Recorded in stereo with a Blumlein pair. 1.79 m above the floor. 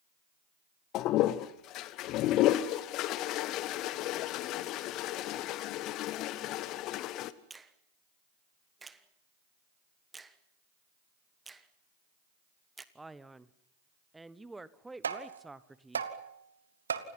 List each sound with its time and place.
0.9 s a toilet flushing: 35° left, 1.3 m
7.5 s a finger snap: 10° right, 1.4 m
12.9 s a man speaking: 5° right, 1.2 m
15.0 s tapping: 70° right, 1.8 m